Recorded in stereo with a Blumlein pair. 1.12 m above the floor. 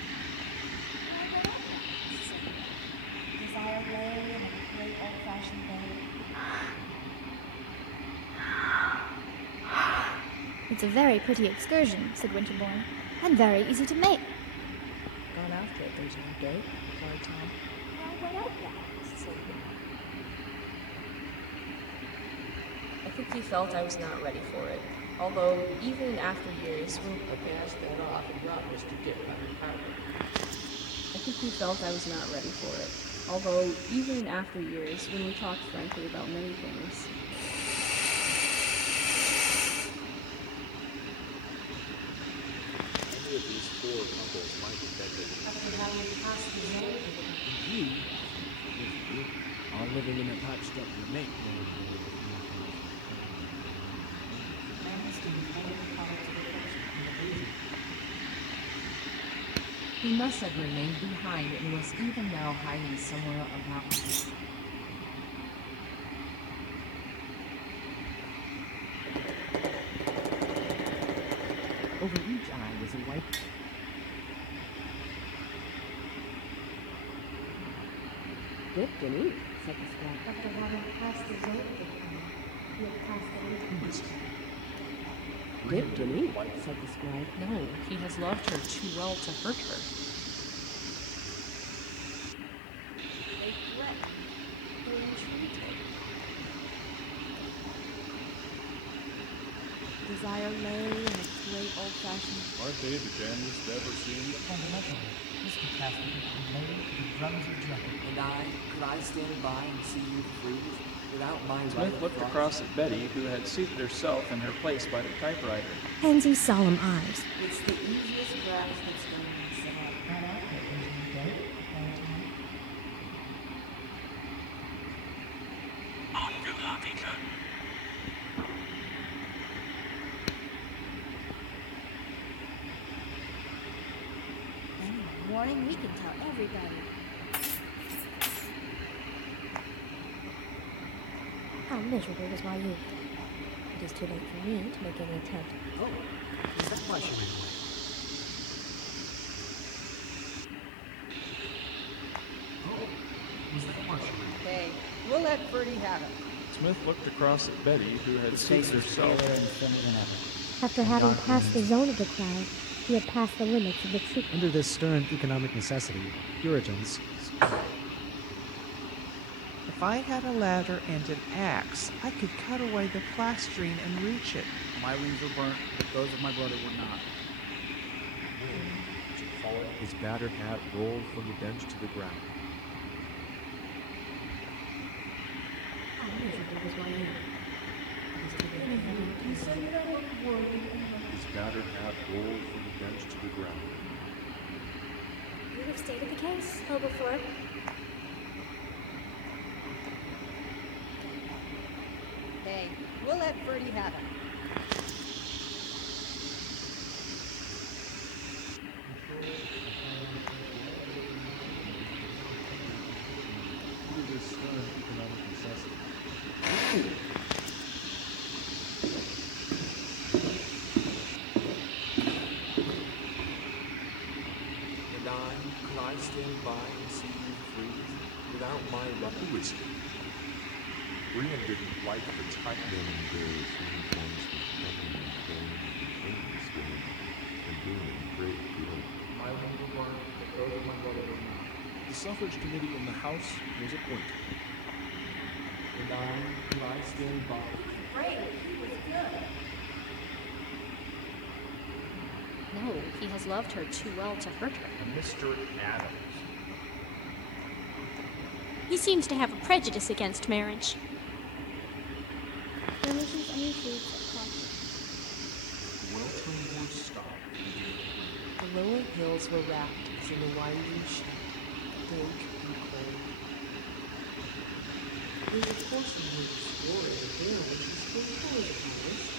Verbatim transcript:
Desire Lane and a great old-fashioned boat. It's a very pretty excursion, said Winterbourne, and very easy to make. Gone after it, there's no doubt, replied Tom. I went out that, said he. I think he felt I was not ready for it, although even after years, when I cast it off and brought Mister Dip under power. I think he felt I was not ready for it, although even after years, when we talked frankly about many things. Any of these four couples might be better. Indeed, if you are living in a patched up remake. He must have remained behind and was even now hiding somewhere about. Over each eye was a white. Dipped and eat, said the squire. But the water passed the zone. He had passed the eat. Dipped and eat, said the scribe. No, he has loved her too well to hurt her. They threatened. They entreated. Desire lay in a great old-fashioned... Aren't they the grandest ever seen? Fundamentally, Mister Cassidy could lay to the drums of Jeopardy. And I, could I stand by and see you freeze? Smith looked across at Betty, who had seated herself in her place by the typewriter. Pansy's solemn eyes. It's the easiest grass that's going to be set up. Not out there, there's no warning, we can tell everybody. How miserable was my youth. It is too late for me to make any attempt. Oh, is that why she went away? Oh, was that why she went away? Hey, we'll let Bertie have it. Smith looked across at Betty, who had seated herself. After having passed the zone of the crowd, he had passed the limits of the truth. Under this stern economic necessity, Puritans... If I had a ladder and an axe, I could cut away the plastering and reach it. My wings were burnt, but those of my brother were not. His battered hat rolled from the bench to the ground. His battered hat rolled from the bench to the ground. You have stated the case, Oglethorpe. Hey, we'll let Bertie have it. This stern economic necessity. And I, could I stand by and see you freeze without my lucky wisdom? Brian didn't like the type men and various uniforms with nothing and going and things going and doing a great deal. My wings were burnt, but those of my brother were not. The suffrage committee in the House was appointed. And I, could I stand by? Great, he was good. No, he has loved her too well to hurt her. And Mister Adams. He seems to have a prejudice against marriage. The lower hills were wrapped as in a winding sheet, dank and cold. There's a portion where the story of there which is full of colors.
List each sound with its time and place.
1.1 s a woman speaking: 70° left, 2.5 m
3.4 s a woman speaking: 35° right, 7 m
6.3 s breathing: 30° right, 4 m
10.7 s a woman speaking: 55° right, 0.8 m
15.3 s a woman speaking: 55° left, 1.4 m
18.0 s a woman speaking: 15° left, 4 m
23.1 s a woman speaking: 25° right, 5 m
27.3 s a woman speaking: 60° right, 4 m
31.1 s a woman speaking: 10° right, 2.0 m
37.3 s a hiss: 25° left, 4 m
43.1 s a man speaking: 35° left, 4 m
45.5 s a woman speaking: 70° right, 8.5 m
47.5 s a man speaking: 40° left, 0.6 m
51.4 s a man speaking: 70° right, 6 m
54.8 s a man speaking: 55° right, 7.5 m
60.0 s a woman speaking: 20° left, 2.5 m
63.9 s a clunk: 30° right, 0.6 m
69.1 s tapping: 60° right, 8.5 m
72.0 s a man speaking: 5° right, 1.0 m
73.3 s tapping: 20° right, 1.8 m
78.7 s a woman speaking: 45° left, 0.7 m
80.3 s a woman speaking: 65° right, 5 m
83.7 s a man speaking: 35° right, 6 m
85.7 s a woman speaking: 10° right, 0.6 m
87.4 s a woman speaking: 10° left, 2 m
93.4 s a woman speaking: 70° right, 1.3 m
100.1 s a woman speaking: 5° right, 1.4 m
102.6 s a man speaking: 25° right, 2.5 m
104.5 s a man speaking: 20° right, 6 m
108.0 s a man speaking: 50° right, 3 m
111.7 s a man speaking: 5° right, 3 m
116.0 s a woman speaking: 35° right, 0.5 m
117.4 s a woman speaking: 65° right, 2.5 m
120.1 s a woman speaking: 35° right, 7.5 m
126.1 s whispering: straight ahead, 4 m
128.4 s a gunshot: 25° right, 5 m
134.8 s a woman speaking: 60° left, 1.2 m
137.3 s keys jangling: 20° left, 0.7 m
141.7 s a woman speaking: 25° right, 1.3 m
145.8 s a man speaking: 65° left, 3 m
152.6 s a man speaking: 60° right, 9.5 m
154.4 s a woman speaking: 45° right, 1.9 m
156.5 s a man speaking: 65° left, 0.9 m
158.3 s a man speaking: 65° left, 1.7 m
160.6 s a woman speaking: 15° right, 0.6 m
164.3 s a man speaking: 15° right, 0.6 m
167.4 s a door slam: 45° right, 5.5 m
169.7 s a woman speaking: 30° right, 1.0 m
174.8 s a man speaking: 45° right, 0.7 m
178.2 s a man speaking: 55° left, 4 m
179.8 s a man speaking: 5° right, 1.2 m
186.0 s a woman speaking: 55° right, 10 m
188.6 s a woman speaking: 65° right, 6 m
191.1 s a man speaking: 40° right, 3 m
195.5 s a woman speaking: 45° left, 3.5 m
202.4 s a woman speaking: 50° left, 1.3 m
208.8 s a man speaking: 60° right, 8 m
213.8 s a man speaking: 45° right, 2.5 m
216.4 s a drill: 50° left, 3 m
218.8 s footsteps: 50° right, 9.5 m
224.9 s a man speaking: 40° left, 3.5 m
229.2 s a man speaking: 40° right, 3 m
232.7 s a man speaking: 45° left, 2.5 m
239.1 s a man speaking: 55° right, 4.5 m
241.9 s a man speaking: 25° left, 1.4 m
245.8 s a man speaking: 50° right, 3.5 m
247.6 s a woman speaking: 65° right, 7.5 m
252.5 s a woman speaking: 15° left, 3 m
254.8 s a man speaking: 55° right, 4.5 m
258.7 s a woman speaking: 20° left, 0.9 m
262.8 s a woman speaking: 30° left, 2.5 m
265.8 s a man speaking: 45° right, 7 m
268.4 s a woman speaking: 60° right, 1.2 m
275.3 s a woman speaking: 70° right, 3 m